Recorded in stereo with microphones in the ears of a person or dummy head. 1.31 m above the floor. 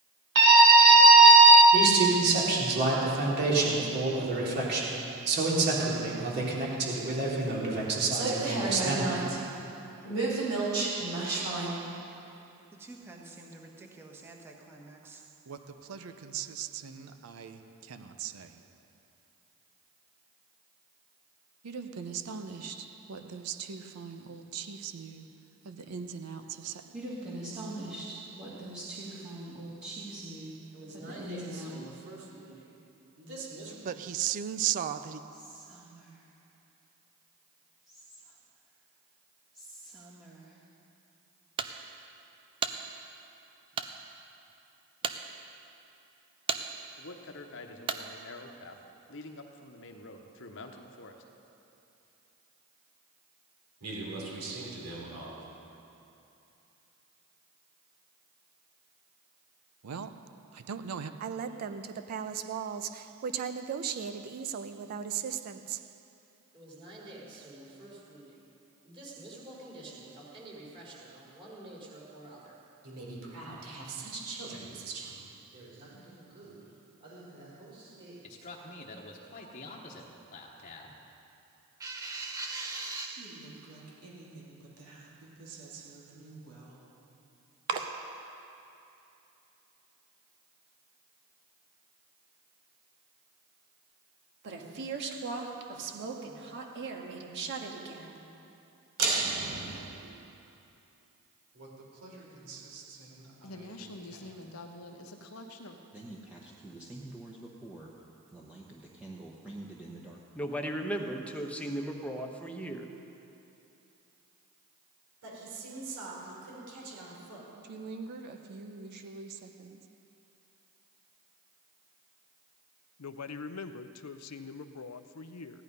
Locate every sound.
0.3 s a scream: 55° right (ahead or behind), 1.9 m; by 1.6 s 80° right, 2.5 m
1.7 s a man speaking: 55° right (ahead or behind), 4 m
8.1 s a woman speaking: 80° right, 6 m
12.7 s a woman speaking: 10° right (ahead or behind), 1.5 m
15.4 s a man speaking: 75° right (ahead or behind), 0.9 m
21.6 s a woman speaking: 80° right, 1.1 m
26.9 s a woman speaking: 35° right (ahead or behind), 2.5 m
30.7 s a man speaking: 60° right (ahead or behind), 3.5 m
33.9 s a woman speaking: 40° right (ahead or behind), 0.6 m
35.3 s whispering: 20° right (ahead or behind), 2 m
41.6 s a clunk: 25° right (ahead or behind), 0.5 m
47.0 s a man speaking: 65° left (ahead or behind), 1.1 m
53.8 s a man speaking: 85° right, 4 m
59.8 s a man speaking: 80° right, 0.7 m
61.2 s a woman speaking: 50° right (ahead or behind), 0.7 m
66.5 s a man speaking: 25° right (ahead or behind), 4 m
72.8 s a woman speaking: 80° right, 4 m
75.5 s a man speaking: 40° right (ahead or behind), 4.5 m
78.2 s a man speaking: 35° left (ahead or behind), 1.1 m
81.8 s cutlery clinking: 15° right (ahead or behind), 1.1 m
83.2 s a woman speaking: 80° right, 3.5 m
87.7 s a splash: 25° right (ahead or behind), 0.6 m
94.4 s a woman speaking: 60° right (ahead or behind), 1.8 m
99.0 s a door slam: 75° right (ahead or behind), 5 m
101.5 s a man speaking: 80° right, 4 m
103.4 s a woman speaking: 80° left, 1.1 m
105.9 s a man speaking: 5° right (ahead or behind), 1.1 m
110.3 s a man speaking: 10° left (ahead or behind), 1.1 m
115.2 s a woman speaking: 75° right (ahead or behind), 4.5 m
117.6 s a woman speaking: 50° right (ahead or behind), 0.7 m
123.0 s a man speaking: 90° left, 0.6 m